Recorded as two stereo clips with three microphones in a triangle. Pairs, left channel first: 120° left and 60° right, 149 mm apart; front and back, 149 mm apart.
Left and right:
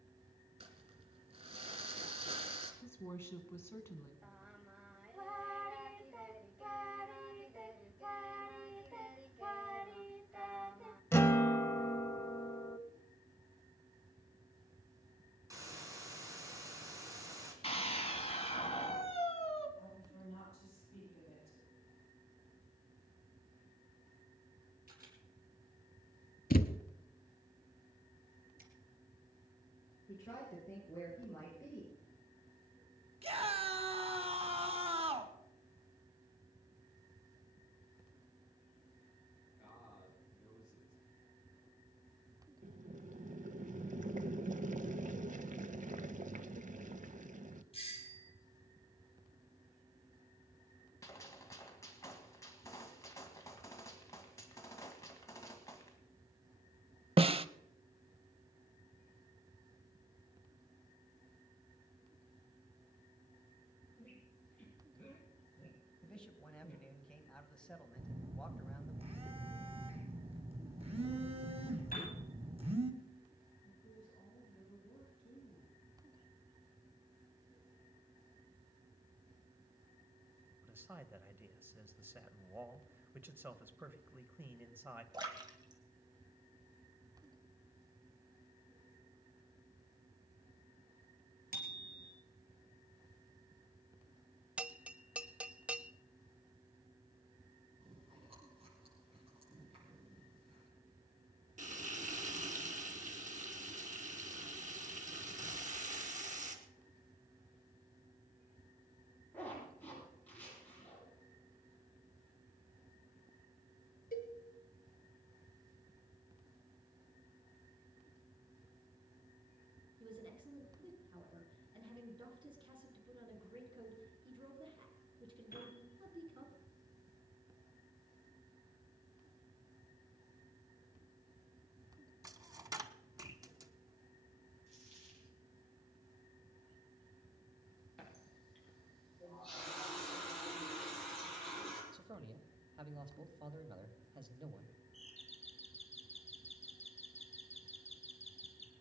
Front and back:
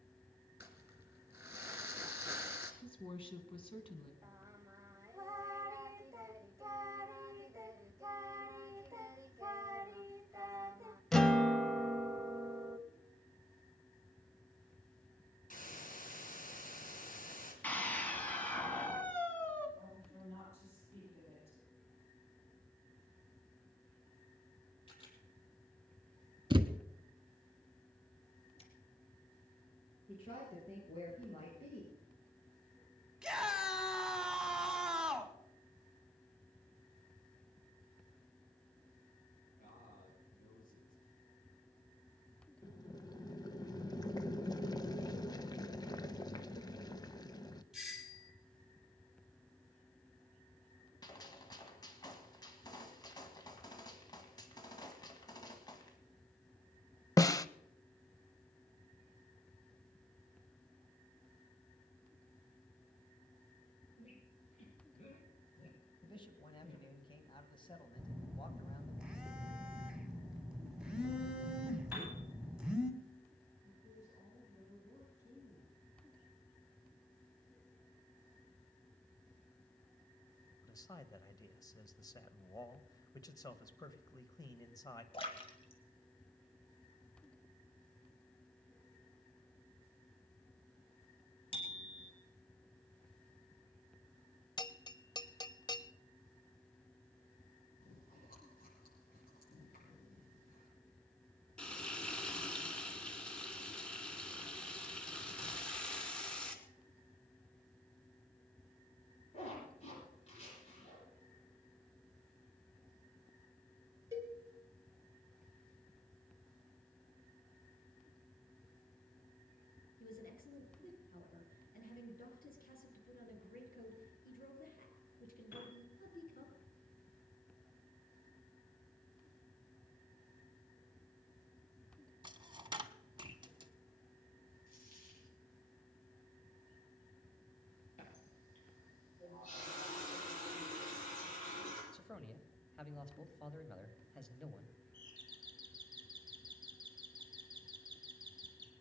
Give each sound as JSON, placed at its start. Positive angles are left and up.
{"t": 0.6, "sound": "crumpling", "azimuth_deg": -105, "distance_m": 2.5}
{"t": 2.8, "sound": "a woman speaking", "azimuth_deg": 50, "distance_m": 2.0}
{"t": 4.2, "sound": "singing", "azimuth_deg": -135, "distance_m": 0.6}
{"t": 11.1, "sound": "a guitar", "azimuth_deg": 80, "distance_m": 1.0}
{"t": 15.5, "sound": "a hiss", "azimuth_deg": 5, "distance_m": 3.0}
{"t": 17.6, "sound": "a scream", "azimuth_deg": 75, "distance_m": 2.5}
{"t": 19.8, "sound": "a woman speaking", "azimuth_deg": 75, "distance_m": 9.0}
{"t": 24.9, "sound": "a camera shutter", "azimuth_deg": -50, "distance_m": 5.5}
{"t": 26.5, "sound": "a thud", "azimuth_deg": 125, "distance_m": 0.7}
{"t": 28.6, "sound": "scissors", "azimuth_deg": -50, "distance_m": 3.0}
{"t": 30.1, "sound": "a woman speaking", "azimuth_deg": 50, "distance_m": 4.5}
{"t": 33.2, "sound": "a scream", "azimuth_deg": -95, "distance_m": 1.6}
{"t": 39.6, "sound": "a man speaking", "azimuth_deg": 25, "distance_m": 5.5}
{"t": 42.6, "sound": "boiling", "azimuth_deg": -60, "distance_m": 0.6}
{"t": 47.7, "sound": "a doorbell", "azimuth_deg": 95, "distance_m": 2.5}
{"t": 51.0, "sound": "a gunshot", "azimuth_deg": 55, "distance_m": 2.0}
{"t": 57.2, "sound": "a snare drum", "azimuth_deg": -55, "distance_m": 0.6}
{"t": 64.0, "sound": "a squeak", "azimuth_deg": 40, "distance_m": 5.0}
{"t": 66.0, "sound": "a man speaking", "azimuth_deg": 40, "distance_m": 1.8}
{"t": 68.0, "sound": "a phone buzzing", "azimuth_deg": -95, "distance_m": 1.5}
{"t": 71.9, "sound": "a piano", "azimuth_deg": 95, "distance_m": 10.0}
{"t": 73.6, "sound": "a woman speaking", "azimuth_deg": 65, "distance_m": 8.5}
{"t": 80.6, "sound": "a man speaking", "azimuth_deg": -5, "distance_m": 1.0}
{"t": 85.1, "sound": "a splash", "azimuth_deg": -15, "distance_m": 1.9}
{"t": 91.5, "sound": "a bicycle bell", "azimuth_deg": -55, "distance_m": 4.0}
{"t": 94.6, "sound": "a bell", "azimuth_deg": 15, "distance_m": 0.6}
{"t": 97.8, "sound": "chewing", "azimuth_deg": -10, "distance_m": 8.0}
{"t": 101.6, "sound": "frying", "azimuth_deg": -85, "distance_m": 2.0}
{"t": 109.3, "sound": "a zipper", "azimuth_deg": 45, "distance_m": 10.0}
{"t": 114.1, "sound": "a cowbell", "azimuth_deg": 110, "distance_m": 2.5}
{"t": 120.0, "sound": "a woman speaking", "azimuth_deg": -5, "distance_m": 4.0}
{"t": 125.5, "sound": "a piano", "azimuth_deg": 100, "distance_m": 8.5}
{"t": 132.2, "sound": "a dropped coin", "azimuth_deg": -125, "distance_m": 0.8}
{"t": 134.7, "sound": "a dropped coin", "azimuth_deg": -20, "distance_m": 7.0}
{"t": 138.0, "sound": "a running tap", "azimuth_deg": 35, "distance_m": 6.0}
{"t": 141.9, "sound": "a man speaking", "azimuth_deg": -85, "distance_m": 1.4}
{"t": 144.9, "sound": "a doorbell", "azimuth_deg": 130, "distance_m": 2.5}